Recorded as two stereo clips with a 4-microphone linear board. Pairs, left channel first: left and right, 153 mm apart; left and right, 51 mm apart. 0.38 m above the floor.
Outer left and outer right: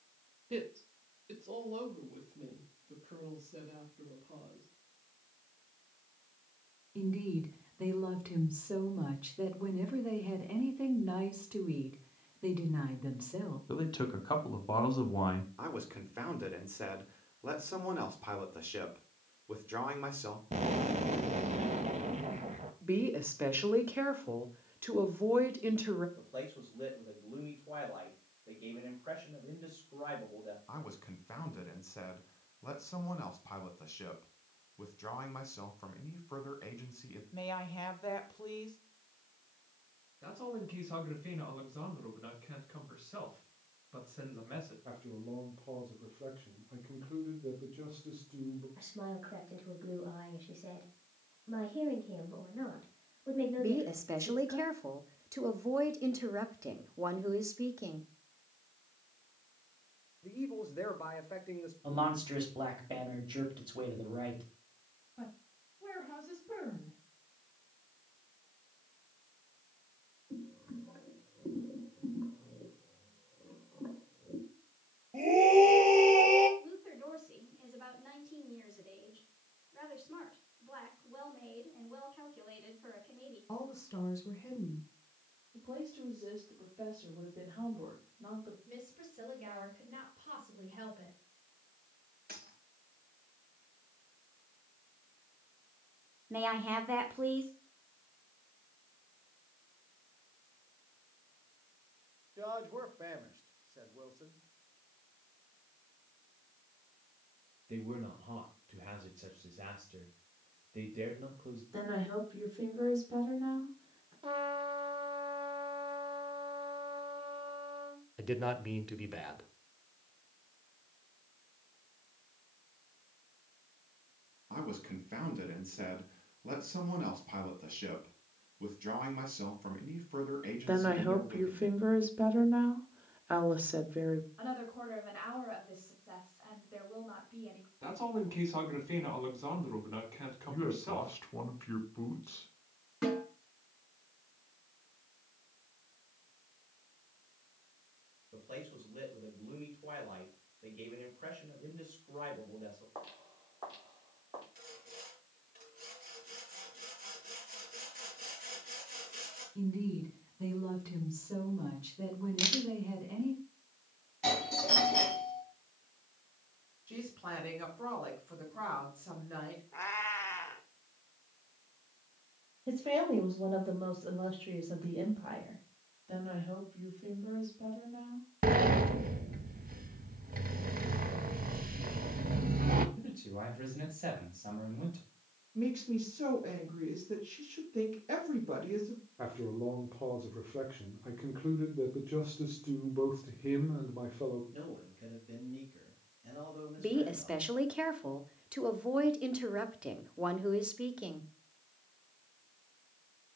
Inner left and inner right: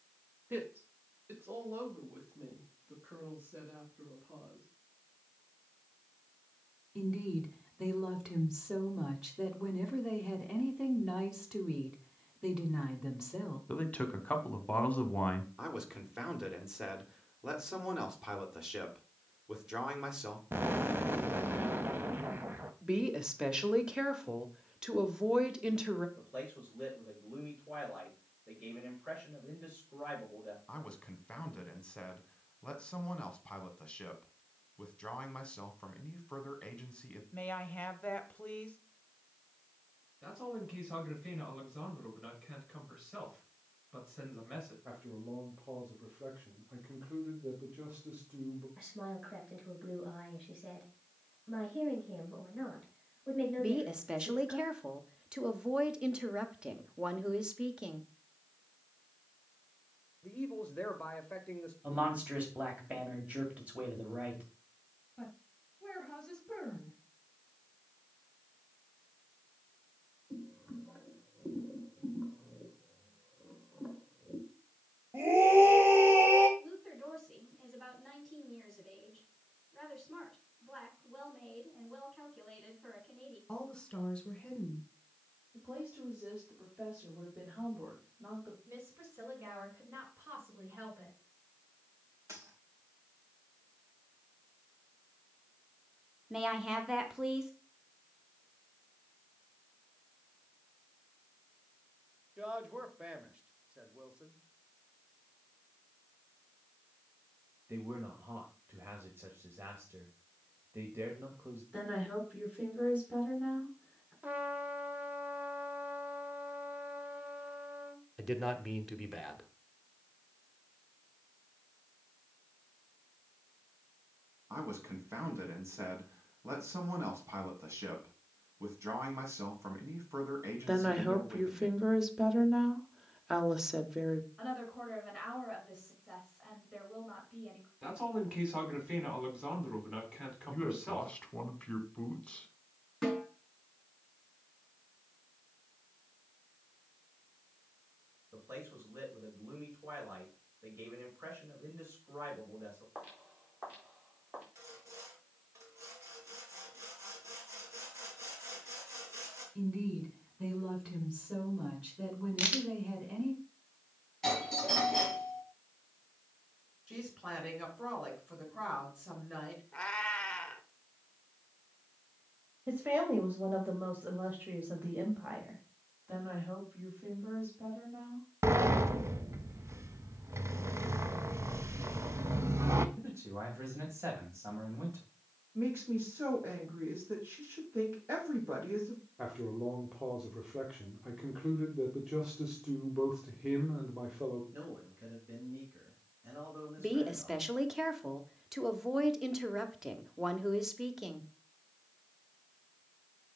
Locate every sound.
0.5 s a woman speaking: 45° right (ahead or behind), 1.5 m; by 4.6 s 40° right (ahead or behind), 4 m
7.0 s a woman speaking: 10° right (ahead or behind), 1.2 m
13.7 s a man speaking: 30° left (ahead or behind), 1.0 m
15.6 s a man speaking: 15° right (ahead or behind), 1.4 m
20.5 s an explosion: 50° right (ahead or behind), 0.7 m
22.8 s a woman speaking: 15° right (ahead or behind), 1.0 m
26.2 s a man speaking: 25° right (ahead or behind), 5 m
30.7 s a man speaking: 20° left (ahead or behind), 1.4 m
37.3 s a woman speaking: 25° left (ahead or behind), 0.9 m
40.2 s a man speaking: 15° right (ahead or behind), 5 m
44.9 s a man speaking: 35° right (ahead or behind), 1.6 m
48.8 s a woman speaking: 15° right (ahead or behind), 5 m
53.6 s a woman speaking: 20° right (ahead or behind), 0.8 m
60.2 s a man speaking: 20° left (ahead or behind), 0.9 m
61.8 s a man speaking: 30° right (ahead or behind), 2.5 m
65.2 s a woman speaking: 10° left (ahead or behind), 3 m
70.3 s boiling: 5° right (ahead or behind), 2 m
75.1 s a scream: 50° right (ahead or behind), 2 m
76.6 s a woman speaking: 5° right (ahead or behind), 5 m
83.5 s a woman speaking: 20° left (ahead or behind), 1.6 m
85.5 s a woman speaking: 25° right (ahead or behind), 2 m
88.7 s a woman speaking: 55° right (ahead or behind), 3.5 m
92.3 s a dropped coin: 75° right (ahead or behind), 2.5 m
96.3 s a woman speaking: 15° right (ahead or behind), 1.1 m
102.4 s a man speaking: 20° right (ahead or behind), 1.2 m
107.7 s a man speaking: 50° right (ahead or behind), 1.3 m
111.7 s a woman speaking: 25° right (ahead or behind), 4 m
114.2 s a trumpet: 35° right (ahead or behind), 0.8 m
118.2 s a man speaking: centre (ahead or behind), 1.1 m
124.5 s a man speaking: 65° right (ahead or behind), 2.5 m
130.7 s a woman speaking: 10° right (ahead or behind), 0.9 m
134.4 s a woman speaking: 10° right (ahead or behind), 4 m
137.8 s a man speaking: 20° right (ahead or behind), 3 m
140.5 s a man speaking: 15° left (ahead or behind), 1.5 m
143.0 s a snare drum: 5° right (ahead or behind), 5 m
148.3 s a man speaking: 55° right (ahead or behind), 3.5 m
152.9 s footsteps: 25° right (ahead or behind), 4 m; by 154.4 s 30° right (ahead or behind), 5 m
154.6 s sawing: 70° right (ahead or behind), 3 m
159.6 s a woman speaking: 15° right (ahead or behind), 5 m
162.4 s a crack: 30° right (ahead or behind), 1.3 m
164.2 s a doorbell: 5° left (ahead or behind), 5 m
166.9 s a woman speaking: 15° right (ahead or behind), 4.5 m
169.7 s a cat meowing: 15° left (ahead or behind), 0.8 m
172.7 s a woman speaking: 40° right (ahead or behind), 1.5 m
176.1 s a woman speaking: 50° right (ahead or behind), 3.5 m
178.4 s a sliding door: 70° right (ahead or behind), 0.5 m
183.0 s a man speaking: 60° right (ahead or behind), 2.5 m
185.6 s a woman speaking: 55° right (ahead or behind), 2.0 m
189.2 s a man speaking: 15° right (ahead or behind), 1.4 m
194.5 s a man speaking: 50° right (ahead or behind), 2 m
196.8 s a woman speaking: 5° right (ahead or behind), 0.9 m